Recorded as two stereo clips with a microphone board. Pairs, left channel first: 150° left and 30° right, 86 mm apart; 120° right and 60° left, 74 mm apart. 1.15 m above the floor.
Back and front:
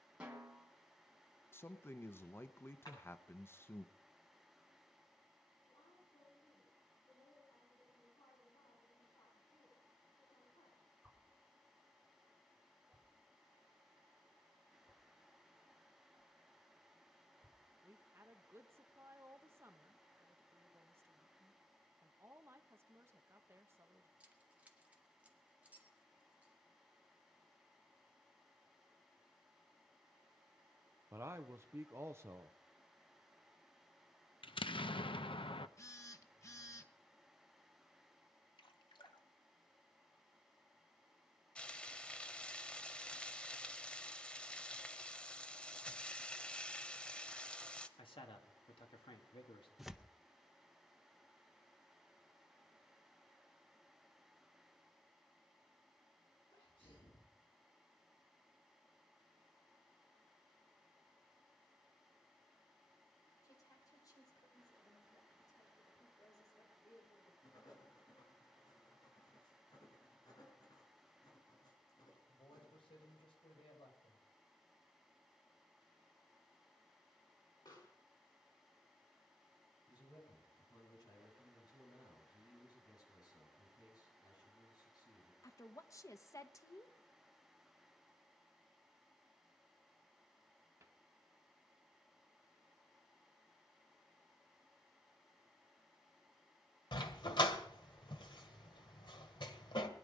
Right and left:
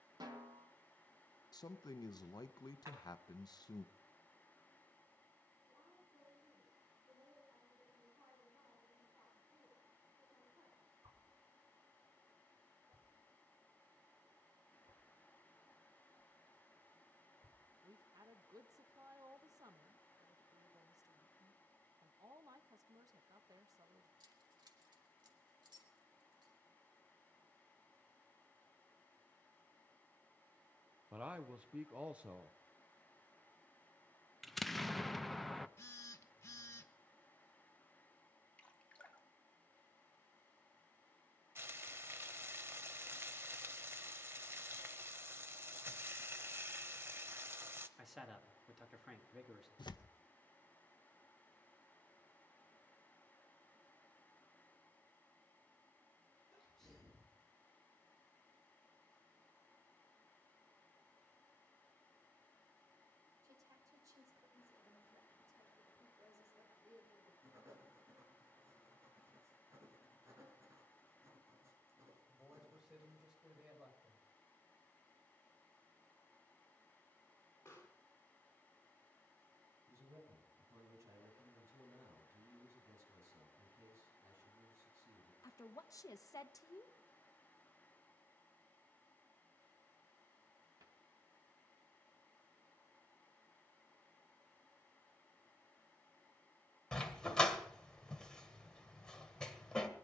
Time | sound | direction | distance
0.2 | a snare drum | 45° left | 3 m
1.5 | a man speaking | 150° right | 0.7 m
2.9 | a clap | 110° left | 7.5 m
5.7 | a woman speaking | 135° left | 7.5 m
11.0 | a whoosh | 65° left | 6 m
17.8 | a woman speaking | 30° left | 1.2 m
24.2 | keys jangling | 45° left | 2.0 m
31.1 | a man speaking | straight ahead | 0.6 m
34.4 | an explosion | 150° left | 0.7 m
35.8 | a phone buzzing | 165° right | 1.2 m
38.6 | dripping | 170° left | 1.8 m
41.5 | frying | 80° left | 1.0 m
48.0 | a man speaking | 150° left | 2 m
49.8 | tearing paper | 120° right | 0.6 m
56.5 | a sneeze | 160° left | 9.5 m
63.4 | a woman speaking | 105° left | 5.5 m
67.4 | writing | 115° left | 5 m
72.3 | a man speaking | 140° left | 6 m
77.7 | a pop | 175° right | 4 m
79.9 | a man speaking | 110° left | 8 m
85.4 | a woman speaking | 160° right | 1.0 m
90.8 | a cupboard door | 25° left | 1.5 m
96.9 | a dog barking | 160° left | 1.8 m